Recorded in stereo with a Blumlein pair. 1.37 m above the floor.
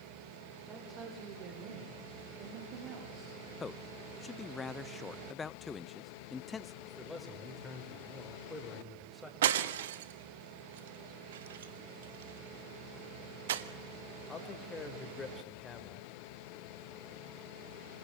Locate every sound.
0.7 s a woman speaking: 30° right, 6 m; by 3.4 s 45° right, 4 m
3.6 s a man speaking: 15° left, 0.8 m
6.8 s a man speaking: 5° left, 5.5 m
9.4 s breaking glass: 60° right, 1.3 m
14.3 s a man speaking: 20° left, 5 m